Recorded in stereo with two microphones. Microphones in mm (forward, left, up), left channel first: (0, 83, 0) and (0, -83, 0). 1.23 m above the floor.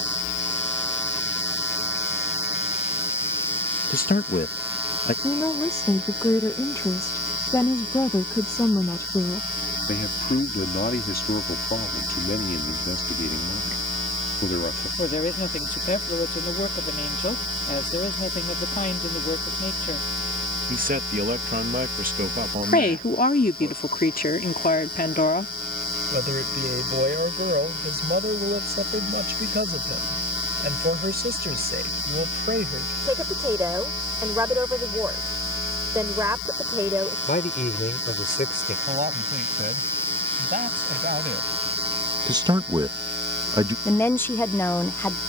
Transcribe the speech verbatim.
To start with, I may not listen with greater interest than his brother could summon at will. They have proved a knotty historical problem to many in the investigating mind. For there are for there is nothing superfluous in the work of an angel, as there is nothing of the kind in the work of nature. He set the electron microscope up on Pray, who are you, beautiful creature? Inquired Pandora. Whether it be a boy or a girl, his mother will have suffered much because of him. And for her sister's sake, you will pray her. Take a potato and rub it over the wart. Then wrap the potato. By the evening of the sixteenth. I'll often think, Fred, that's about it. To start with, I do. The men she had known had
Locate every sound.
3.9 s a man speaking: 70° left (ahead or behind)
5.2 s a woman speaking: 20° left (ahead or behind)
9.9 s a man speaking: 75° left (ahead or behind)
15.0 s a man speaking: 55° left (ahead or behind)
20.7 s a man speaking: 65° right (ahead or behind)
22.7 s a woman speaking: 65° left (ahead or behind)
26.1 s a man speaking: 85° right
33.0 s a woman speaking: 15° right (ahead or behind)
37.3 s a man speaking: 65° left (ahead or behind)
38.9 s a man speaking: 60° right (ahead or behind)
42.3 s a man speaking: 25° right (ahead or behind)
43.9 s a woman speaking: 15° left (ahead or behind)